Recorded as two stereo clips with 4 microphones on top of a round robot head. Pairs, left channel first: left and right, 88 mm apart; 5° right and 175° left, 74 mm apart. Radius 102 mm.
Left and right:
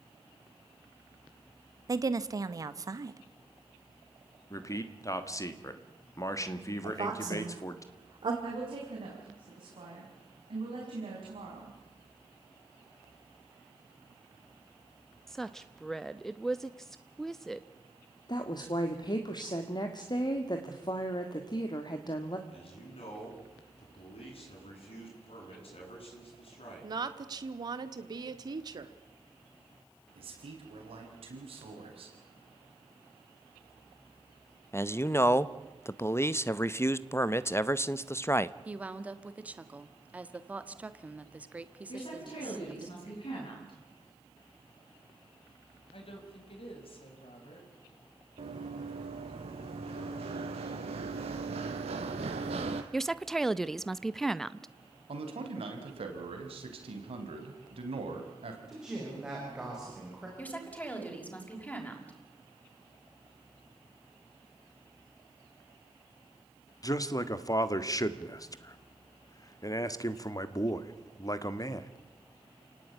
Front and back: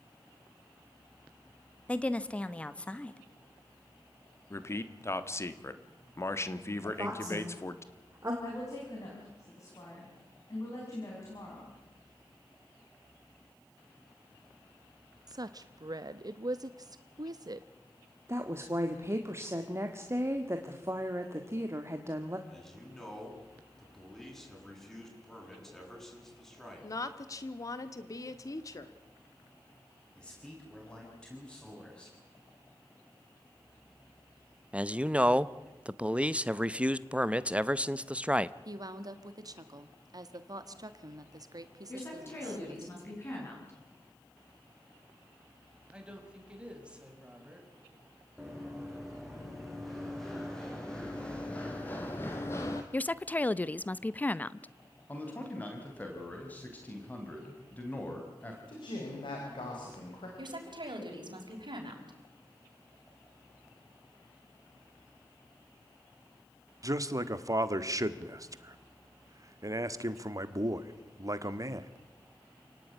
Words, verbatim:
They didn't stay on the outside. Repeat, top secret. Martian fever incubates for... I will take the note, said the squire, and we'll let you know tomorrow. Such bread. It was exquisite. That was why the paper said next day that the fire at the theater had done what... As you know, the police have refused permits ever since the strike. Not that she wanted to be a teacher. His feet were like two swords. As you know, the police have refused permits ever since the strike. He wound up with a chuckle as the thought struck him that this great piece Your of secretarial duties must be paramount. I don't think it is, said Robert. Your secretarial duties must be paramount. On the twenty-ninth of February, sixteen hundred, Denord, after Jim, that gossiping crap. Your secretarial duties must be paramount. Just like a father should, Master, and ask him for my boy, like a man.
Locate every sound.
1.9 s a woman speaking: 70° right, 1.4 m
4.5 s a man speaking: 40° left, 1.9 m
6.8 s a woman speaking: 120° right, 3.5 m
8.4 s a woman speaking: 60° right, 6 m
15.3 s a woman speaking: 175° left, 0.9 m
18.3 s a woman speaking: 125° left, 1.9 m
22.5 s a man speaking: 80° left, 9 m
26.8 s a woman speaking: 50° right, 1.6 m
30.1 s a man speaking: 85° right, 7.5 m
34.7 s a man speaking: 115° left, 0.9 m
38.6 s a woman speaking: 160° right, 1.9 m
41.9 s a woman speaking: 50° left, 9.5 m
45.9 s a woman speaking: 100° left, 5.5 m
48.4 s running footsteps: 100° right, 3.5 m; by 52.8 s 65° right, 1.5 m
52.9 s a woman speaking: 10° left, 0.7 m
55.1 s a man speaking: 75° right, 4.5 m
58.7 s a man speaking: 5° right, 5.5 m
60.4 s a woman speaking: 160° left, 6 m
66.8 s a man speaking: 135° left, 1.7 m